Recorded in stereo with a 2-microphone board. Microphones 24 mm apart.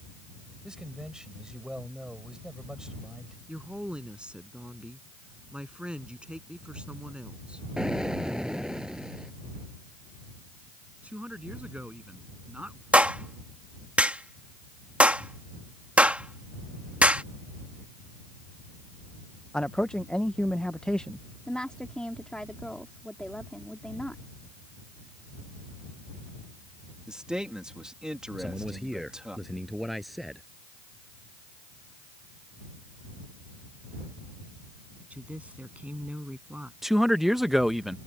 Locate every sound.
0.6 s a man speaking: 35° right (ahead or behind)
3.5 s a woman speaking: 50° right (ahead or behind)
7.8 s an explosion: 30° right (ahead or behind)
11.0 s a man speaking: 80° right
12.9 s a clap: 80° right
19.5 s a man speaking: 35° left (ahead or behind)
21.5 s a woman speaking: 50° left (ahead or behind)
27.1 s a man speaking: 30° right (ahead or behind)
28.4 s a man speaking: 5° right (ahead or behind)
35.1 s a woman speaking: 85° right
36.8 s a man speaking: 5° right (ahead or behind)